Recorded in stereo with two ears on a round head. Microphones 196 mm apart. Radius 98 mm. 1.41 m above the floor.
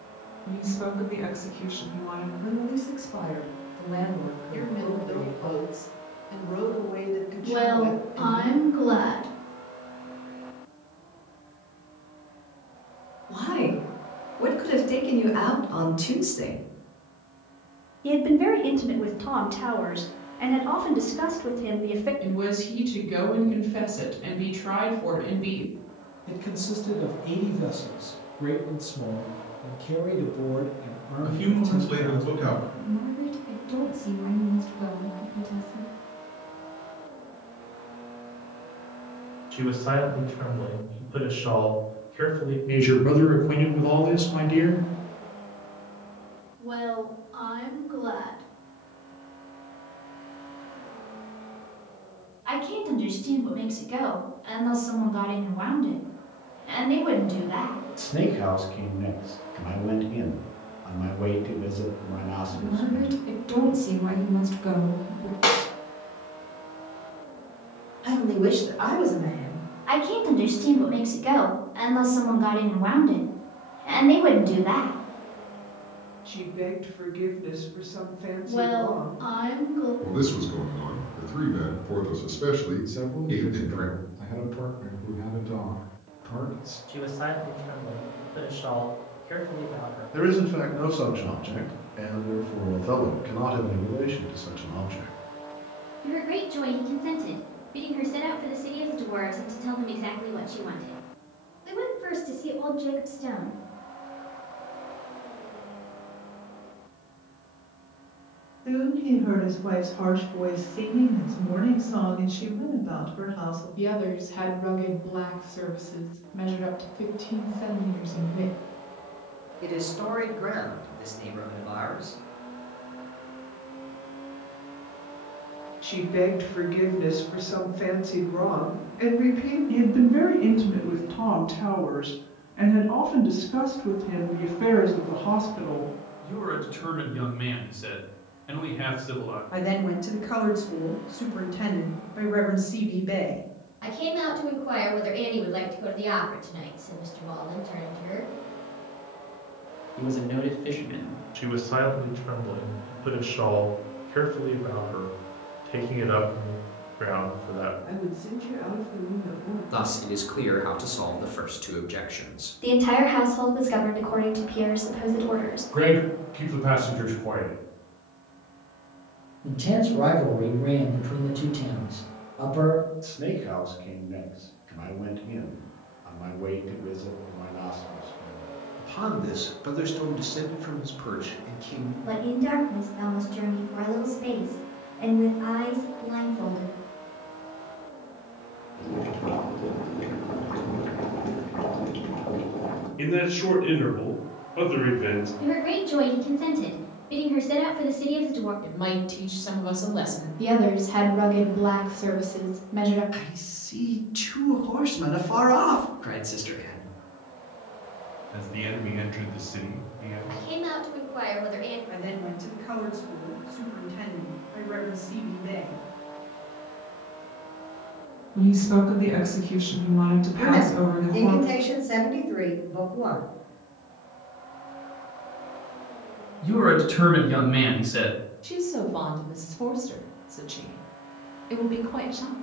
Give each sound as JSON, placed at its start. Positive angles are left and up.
{"t": 0.5, "sound": "a woman speaking", "side_deg": 10, "distance_m": 0.8}
{"t": 2.4, "sound": "a woman speaking", "side_deg": 55, "distance_m": 0.9}
{"t": 4.5, "sound": "a woman speaking", "side_deg": 40, "distance_m": 0.6}
{"t": 7.4, "sound": "a woman speaking", "side_deg": -45, "distance_m": 1.4}
{"t": 13.3, "sound": "a woman speaking", "side_deg": 60, "distance_m": 0.7}
{"t": 18.0, "sound": "a woman speaking", "side_deg": -10, "distance_m": 0.6}
{"t": 22.2, "sound": "a woman speaking", "side_deg": -25, "distance_m": 1.6}
{"t": 26.3, "sound": "a man speaking", "side_deg": 50, "distance_m": 0.9}
{"t": 31.2, "sound": "a man speaking", "side_deg": -65, "distance_m": 1.5}
{"t": 32.8, "sound": "a woman speaking", "side_deg": -75, "distance_m": 1.5}
{"t": 39.5, "sound": "a man speaking", "side_deg": -25, "distance_m": 1.1}
{"t": 42.7, "sound": "a man speaking", "side_deg": 45, "distance_m": 0.6}
{"t": 46.6, "sound": "a woman speaking", "side_deg": -25, "distance_m": 1.3}
{"t": 52.5, "sound": "a woman speaking", "side_deg": -30, "distance_m": 1.2}
{"t": 58.0, "sound": "a man speaking", "side_deg": 5, "distance_m": 0.8}
{"t": 62.5, "sound": "a woman speaking", "side_deg": -65, "distance_m": 1.0}
{"t": 65.4, "sound": "a snare drum", "side_deg": 80, "distance_m": 0.6}
{"t": 68.0, "sound": "a woman speaking", "side_deg": -30, "distance_m": 1.3}
{"t": 69.9, "sound": "a woman speaking", "side_deg": -10, "distance_m": 0.9}
{"t": 76.2, "sound": "a woman speaking", "side_deg": -25, "distance_m": 0.8}
{"t": 78.5, "sound": "a woman speaking", "side_deg": 35, "distance_m": 0.8}
{"t": 80.0, "sound": "a man speaking", "side_deg": -30, "distance_m": 1.2}
{"t": 82.8, "sound": "a man speaking", "side_deg": -5, "distance_m": 0.9}
{"t": 86.9, "sound": "a man speaking", "side_deg": 15, "distance_m": 0.8}
{"t": 90.1, "sound": "a man speaking", "side_deg": -5, "distance_m": 0.7}
{"t": 96.0, "sound": "a woman speaking", "side_deg": -50, "distance_m": 0.5}
{"t": 101.7, "sound": "a woman speaking", "side_deg": -75, "distance_m": 1.6}
{"t": 108.7, "sound": "a woman speaking", "side_deg": -5, "distance_m": 0.9}
{"t": 113.8, "sound": "a woman speaking", "side_deg": 55, "distance_m": 0.9}
{"t": 119.6, "sound": "a man speaking", "side_deg": -60, "distance_m": 0.7}
{"t": 125.8, "sound": "a woman speaking", "side_deg": 55, "distance_m": 0.8}
{"t": 129.7, "sound": "a woman speaking", "side_deg": -80, "distance_m": 1.5}
{"t": 136.2, "sound": "a man speaking", "side_deg": 10, "distance_m": 0.8}
{"t": 139.5, "sound": "a woman speaking", "side_deg": 15, "distance_m": 0.6}
{"t": 143.8, "sound": "a woman speaking", "side_deg": -75, "distance_m": 1.4}
{"t": 150.0, "sound": "a man speaking", "side_deg": 35, "distance_m": 0.5}
{"t": 151.3, "sound": "a man speaking", "side_deg": -65, "distance_m": 0.6}
{"t": 157.8, "sound": "a woman speaking", "side_deg": -50, "distance_m": 0.9}
{"t": 159.7, "sound": "a man speaking", "side_deg": 70, "distance_m": 0.5}
{"t": 162.6, "sound": "a woman speaking", "side_deg": 10, "distance_m": 0.8}
{"t": 165.7, "sound": "a man speaking", "side_deg": -25, "distance_m": 1.5}
{"t": 169.4, "sound": "a man speaking", "side_deg": -35, "distance_m": 0.8}
{"t": 173.0, "sound": "a man speaking", "side_deg": -15, "distance_m": 0.9}
{"t": 178.8, "sound": "a man speaking", "side_deg": -55, "distance_m": 0.6}
{"t": 182.1, "sound": "a woman speaking", "side_deg": -20, "distance_m": 1.5}
{"t": 188.8, "sound": "boiling", "side_deg": 35, "distance_m": 0.6}
{"t": 193.0, "sound": "a man speaking", "side_deg": 30, "distance_m": 0.8}
{"t": 195.4, "sound": "a woman speaking", "side_deg": -15, "distance_m": 1.2}
{"t": 198.6, "sound": "a woman speaking", "side_deg": 20, "distance_m": 0.6}
{"t": 200.4, "sound": "a woman speaking", "side_deg": -20, "distance_m": 0.7}
{"t": 203.1, "sound": "a man speaking", "side_deg": 70, "distance_m": 0.6}
{"t": 208.3, "sound": "a man speaking", "side_deg": -65, "distance_m": 0.8}
{"t": 210.3, "sound": "a woman speaking", "side_deg": -65, "distance_m": 0.7}
{"t": 211.9, "sound": "a woman speaking", "side_deg": -15, "distance_m": 1.2}
{"t": 218.3, "sound": "a woman speaking", "side_deg": -15, "distance_m": 1.6}
{"t": 220.4, "sound": "a woman speaking", "side_deg": -30, "distance_m": 1.2}
{"t": 226.4, "sound": "a man speaking", "side_deg": 5, "distance_m": 1.0}
{"t": 228.4, "sound": "a woman speaking", "side_deg": -5, "distance_m": 0.5}